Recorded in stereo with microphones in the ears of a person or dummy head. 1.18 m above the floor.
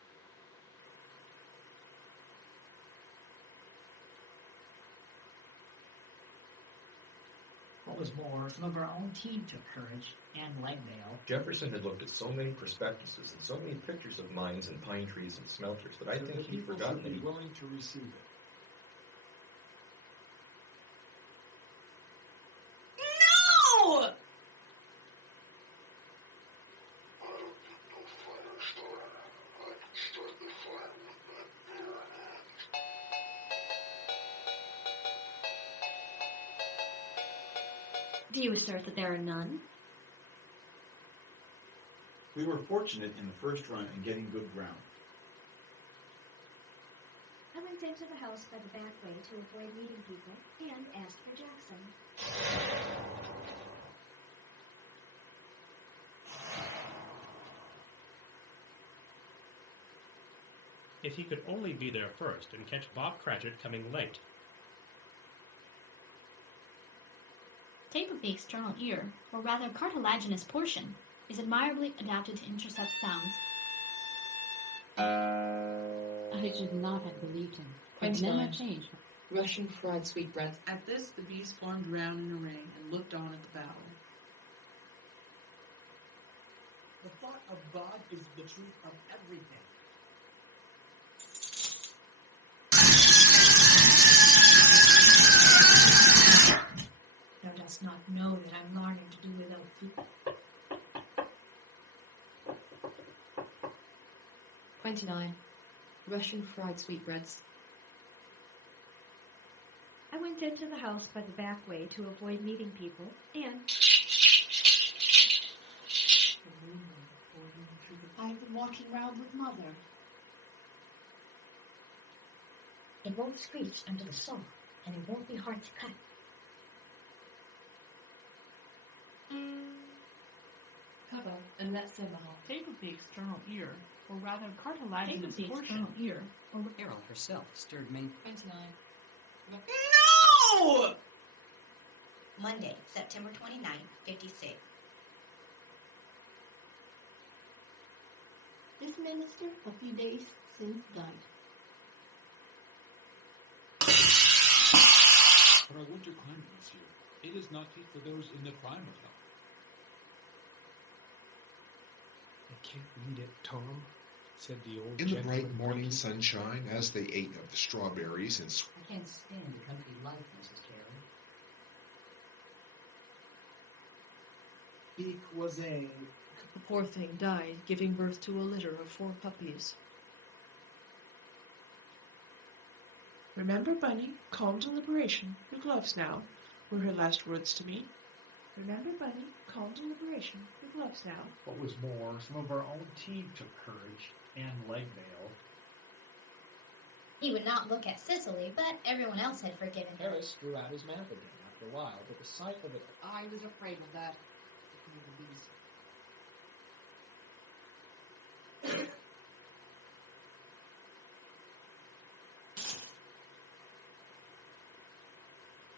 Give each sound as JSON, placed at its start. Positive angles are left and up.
{"t": 7.9, "sound": "a man speaking", "side_deg": -70, "distance_m": 2.0}
{"t": 11.3, "sound": "a man speaking", "side_deg": -20, "distance_m": 1.5}
{"t": 16.2, "sound": "a man speaking", "side_deg": -60, "distance_m": 2.5}
{"t": 23.0, "sound": "a shout", "side_deg": -85, "distance_m": 1.5}
{"t": 27.2, "sound": "laughter", "side_deg": -65, "distance_m": 3.0}
{"t": 32.7, "sound": "a ringtone", "side_deg": 40, "distance_m": 0.8}
{"t": 38.3, "sound": "a woman speaking", "side_deg": -10, "distance_m": 0.9}
{"t": 42.4, "sound": "a man speaking", "side_deg": -20, "distance_m": 1.4}
{"t": 47.5, "sound": "a woman speaking", "side_deg": -45, "distance_m": 2.0}
{"t": 52.2, "sound": "a whoosh", "side_deg": -50, "distance_m": 3.0}
{"t": 56.2, "sound": "a whoosh", "side_deg": -20, "distance_m": 0.9}
{"t": 61.0, "sound": "a man speaking", "side_deg": 25, "distance_m": 0.6}
{"t": 67.9, "sound": "a woman speaking", "side_deg": 35, "distance_m": 0.6}
{"t": 72.7, "sound": "a trumpet", "side_deg": -55, "distance_m": 2.0}
{"t": 75.0, "sound": "a guitar", "side_deg": -60, "distance_m": 3.0}
{"t": 76.3, "sound": "a woman speaking", "side_deg": -30, "distance_m": 0.5}
{"t": 78.0, "sound": "a woman speaking", "side_deg": -45, "distance_m": 3.0}
{"t": 80.7, "sound": "a woman speaking", "side_deg": -65, "distance_m": 1.1}
{"t": 87.0, "sound": "a man speaking", "side_deg": -40, "distance_m": 2.0}
{"t": 91.2, "sound": "a dropped coin", "side_deg": -35, "distance_m": 1.5}
{"t": 92.7, "sound": "a scream", "side_deg": -65, "distance_m": 1.3}
{"t": 97.4, "sound": "a woman speaking", "side_deg": -70, "distance_m": 1.7}
{"t": 100.0, "sound": "knocking", "side_deg": -25, "distance_m": 2.5}
{"t": 104.8, "sound": "a woman speaking", "side_deg": 15, "distance_m": 1.0}
{"t": 110.1, "sound": "a woman speaking", "side_deg": -5, "distance_m": 0.7}
{"t": 113.7, "sound": "a rattle", "side_deg": -55, "distance_m": 2.5}
{"t": 116.4, "sound": "a woman speaking", "side_deg": -35, "distance_m": 1.4}
{"t": 118.2, "sound": "a woman speaking", "side_deg": 75, "distance_m": 0.9}
{"t": 123.0, "sound": "a woman speaking", "side_deg": -10, "distance_m": 1.4}
{"t": 129.3, "sound": "a piano", "side_deg": 85, "distance_m": 1.0}
{"t": 131.1, "sound": "a woman speaking", "side_deg": -50, "distance_m": 1.3}
{"t": 132.4, "sound": "a woman speaking", "side_deg": 10, "distance_m": 0.7}
{"t": 135.0, "sound": "a woman speaking", "side_deg": -45, "distance_m": 2.5}
{"t": 136.8, "sound": "a man speaking", "side_deg": 75, "distance_m": 0.7}
{"t": 138.2, "sound": "a woman speaking", "side_deg": -55, "distance_m": 2.0}
{"t": 139.7, "sound": "a shout", "side_deg": -75, "distance_m": 1.1}
{"t": 142.4, "sound": "a woman speaking", "side_deg": 75, "distance_m": 1.1}
{"t": 148.8, "sound": "a woman speaking", "side_deg": -65, "distance_m": 2.0}
{"t": 153.8, "sound": "a hiss", "side_deg": -75, "distance_m": 0.9}
{"t": 155.7, "sound": "a man speaking", "side_deg": 35, "distance_m": 0.7}
{"t": 162.5, "sound": "a man speaking", "side_deg": 5, "distance_m": 0.6}
{"t": 165.0, "sound": "a man speaking", "side_deg": 45, "distance_m": 0.7}
{"t": 168.8, "sound": "a man speaking", "side_deg": -65, "distance_m": 1.5}
{"t": 175.0, "sound": "a man speaking", "side_deg": -25, "distance_m": 2.5}
{"t": 176.6, "sound": "a woman speaking", "side_deg": 60, "distance_m": 0.5}
{"t": 183.4, "sound": "a woman speaking", "side_deg": -65, "distance_m": 0.6}
{"t": 188.6, "sound": "a woman speaking", "side_deg": -60, "distance_m": 0.6}
{"t": 191.5, "sound": "a man speaking", "side_deg": -5, "distance_m": 0.8}
{"t": 197.2, "sound": "a woman speaking", "side_deg": 85, "distance_m": 1.2}
{"t": 200.0, "sound": "a man speaking", "side_deg": -20, "distance_m": 0.6}
{"t": 203.0, "sound": "a woman speaking", "side_deg": -40, "distance_m": 2.5}
{"t": 208.6, "sound": "a cough", "side_deg": -65, "distance_m": 1.4}
{"t": 212.6, "sound": "a dropped coin", "side_deg": -65, "distance_m": 2.5}